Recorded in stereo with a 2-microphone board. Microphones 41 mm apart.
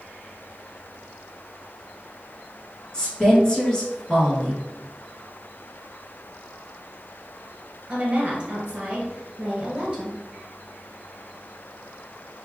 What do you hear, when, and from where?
2.9 s a woman speaking: 20° left (ahead or behind), 1.1 m
7.9 s a woman speaking: 25° right (ahead or behind), 1.5 m